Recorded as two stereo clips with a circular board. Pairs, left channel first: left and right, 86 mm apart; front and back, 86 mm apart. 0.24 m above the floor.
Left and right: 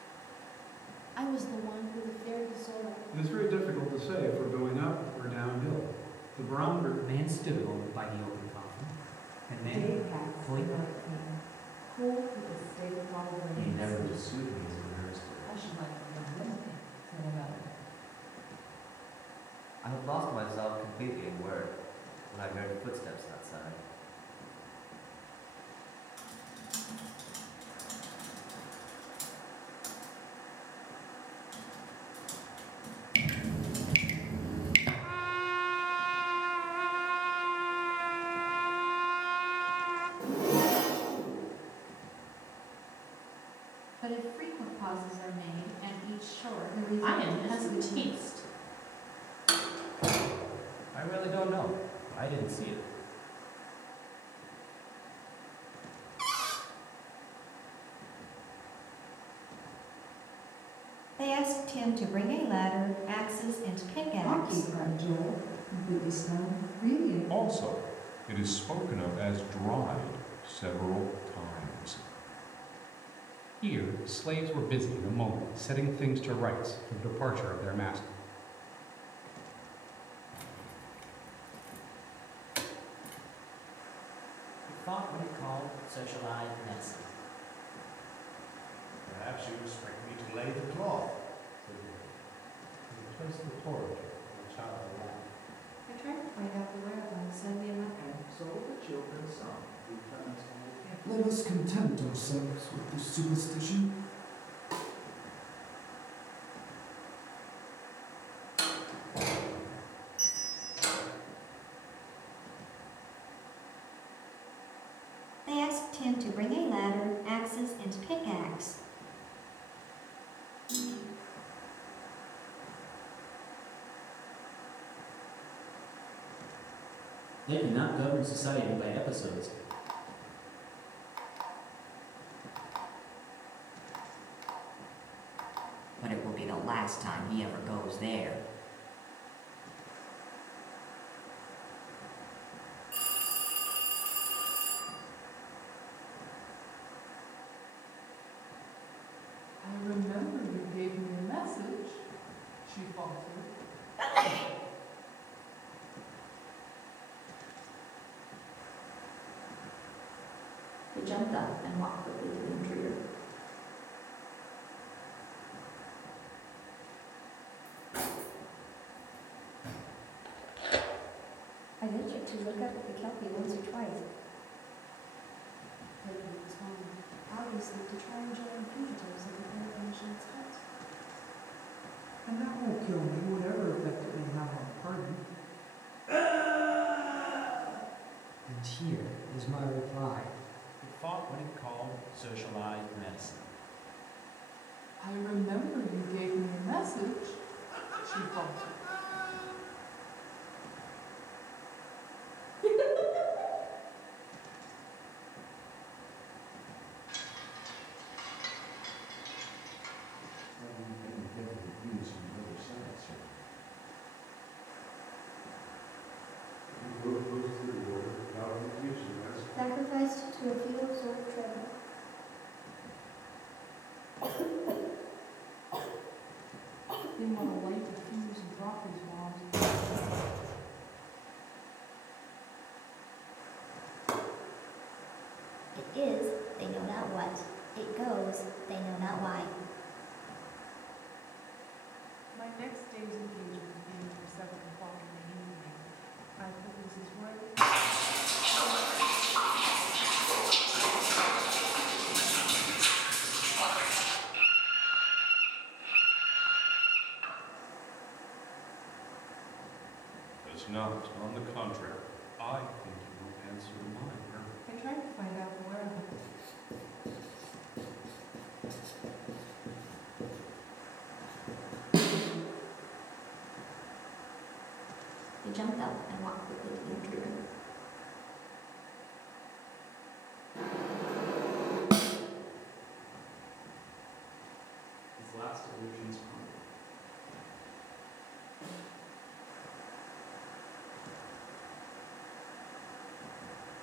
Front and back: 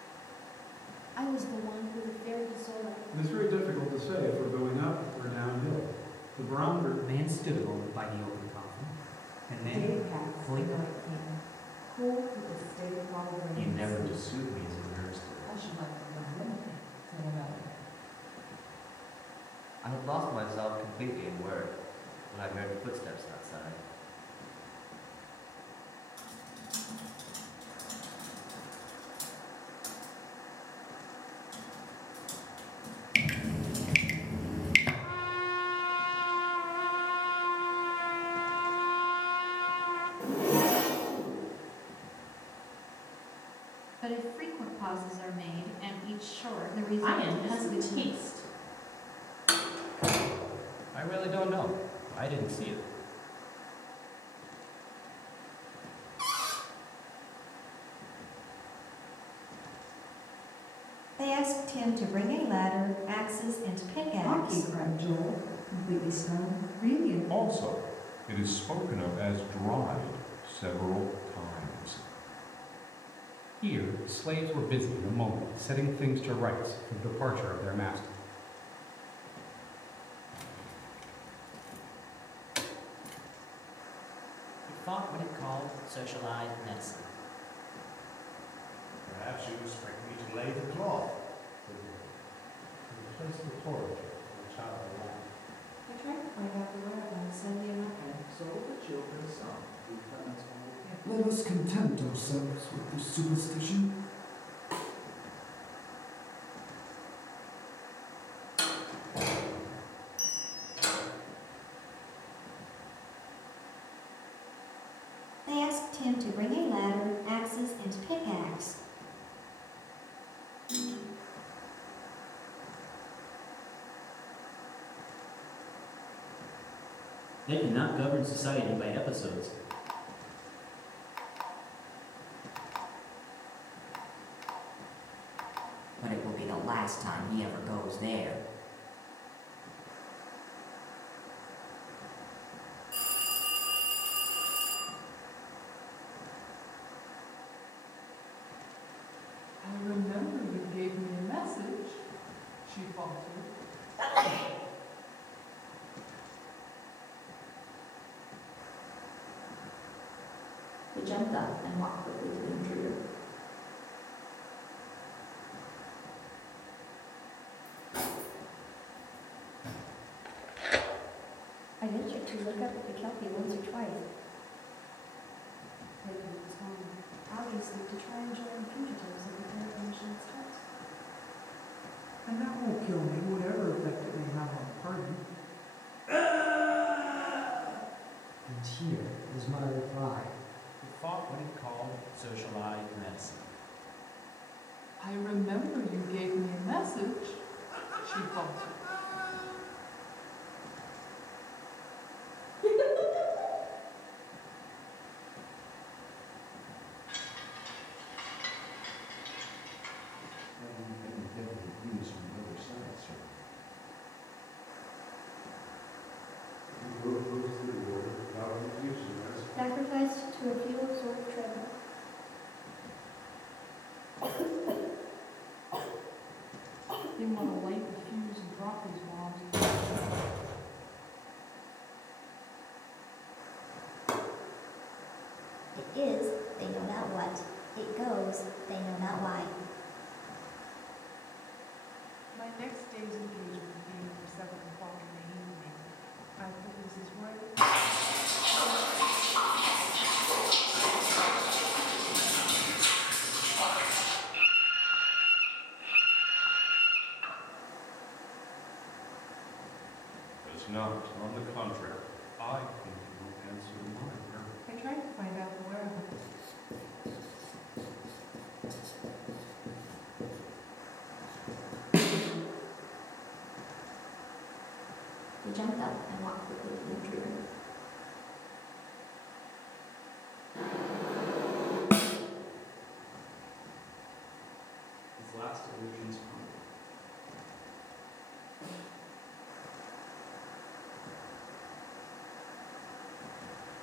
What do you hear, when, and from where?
1.2 s a woman speaking: 15° right, 1.1 m; by 3.0 s 65° left, 2 m
3.1 s a man speaking: 165° right, 2.5 m
7.0 s a man speaking: 135° right, 1.5 m
9.6 s a woman speaking: 125° right, 4 m
13.6 s a man speaking: 85° right, 2 m
15.4 s a woman speaking: 170° right, 2.5 m
19.8 s a man speaking: 120° left, 1.2 m
26.2 s typing on a keyboard: 175° right, 3.5 m
33.1 s dripping: 85° right, 0.8 m
35.0 s a trumpet: straight ahead, 0.6 m
40.2 s a zipper: 55° left, 3 m
44.0 s a woman speaking: 95° right, 2 m
47.0 s a woman speaking: 155° left, 1.4 m
49.5 s a door slam: 120° right, 2.5 m
50.9 s a man speaking: 70° left, 1.2 m
56.2 s a cupboard door: 170° left, 1.6 m
61.2 s a woman speaking: 145° left, 1.7 m
64.2 s a woman speaking: 60° left, 3.5 m
67.3 s a man speaking: 160° right, 1.0 m
73.6 s a man speaking: 155° left, 1.1 m
80.3 s keys jangling: 115° right, 0.8 m
84.7 s a man speaking: 85° left, 1.5 m
89.1 s a man speaking: 30° right, 1.4 m
95.9 s a woman speaking: 10° right, 3.5 m
98.0 s a man speaking: 165° right, 3.5 m
101.0 s a man speaking: 60° right, 1.5 m
104.7 s a snare drum: 120° right, 0.8 m
108.6 s a door slam: 40° left, 2.5 m
110.2 s a bell: 165° right, 1.3 m
115.5 s a woman speaking: 170° right, 1.8 m
120.7 s a clunk: 100° right, 0.5 m
127.5 s a man speaking: 70° right, 2 m
129.7 s an alarm clock: 90° right, 1.0 m
136.0 s a man speaking: 165° right, 1.7 m
142.9 s a phone ringing: 155° left, 3 m
149.6 s a woman speaking: 140° right, 1.4 m
154.0 s a sneeze: 170° left, 1.7 m
160.9 s a woman speaking: 30° right, 3.5 m
167.7 s cutlery clinking: 30° right, 1.8 m
170.2 s tearing paper: 95° left, 0.7 m
171.8 s a woman speaking: 60° left, 1.2 m
176.0 s a woman speaking: 125° right, 1.8 m
182.3 s a woman speaking: 55° right, 2.5 m
186.1 s a shout: 60° left, 1.8 m
188.5 s a man speaking: 175° left, 1.6 m
190.8 s a man speaking: 25° left, 1.1 m
195.0 s a woman speaking: 70° right, 1.3 m
197.7 s laughter: 50° left, 2.0 m
202.6 s a giggle: 5° right, 4 m
207.1 s a chime: 60° left, 1.4 m
210.6 s a man speaking: 110° right, 1.9 m
216.8 s a man speaking: 35° left, 4 m
219.6 s a woman speaking: 115° right, 1.8 m
224.2 s a cough: 130° right, 1.4 m
227.2 s a woman speaking: 110° left, 1.9 m
229.5 s an explosion: 145° right, 1.5 m
234.1 s chopping: 40° right, 1.4 m
235.8 s a woman speaking: 30° right, 1.3 m
242.3 s a woman speaking: 50° right, 1.1 m
247.6 s dripping: 5° left, 1.7 m
254.3 s a scream: 130° right, 1.2 m
260.4 s a man speaking: straight ahead, 1.5 m
264.7 s a woman speaking: 130° left, 1.4 m
266.1 s writing: 165° left, 1.4 m
271.9 s a snare drum: 110° right, 1.8 m
275.4 s a woman speaking: straight ahead, 2.5 m
280.6 s boiling: 30° left, 3.5 m
281.9 s a snare drum: 60° right, 0.8 m
285.2 s a man speaking: 145° right, 3.5 m
288.6 s a snare drum: 35° left, 4 m